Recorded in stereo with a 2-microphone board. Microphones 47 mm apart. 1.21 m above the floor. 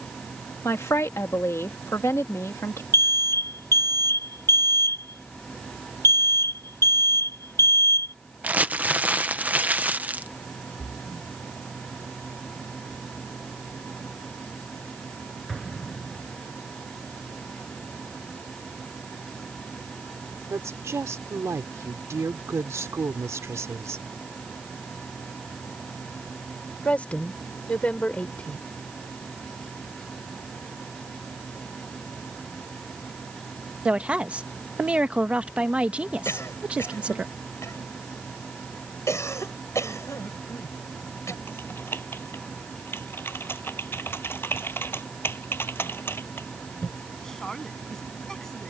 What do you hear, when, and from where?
0.7 s a woman speaking: 80° left
2.9 s an alarm: 70° left (ahead or behind)
8.4 s crumpling: 35° right (ahead or behind)
10.8 s a splash: 35° left (ahead or behind)
15.5 s an explosion: centre (ahead or behind)
20.5 s a woman speaking: 85° right
26.9 s a woman speaking: 25° left (ahead or behind)
33.9 s a woman speaking: 25° right (ahead or behind)
36.2 s a cough: 90° left
41.5 s typing on a keyboard: 50° left (ahead or behind)
47.2 s a woman speaking: 10° left (ahead or behind)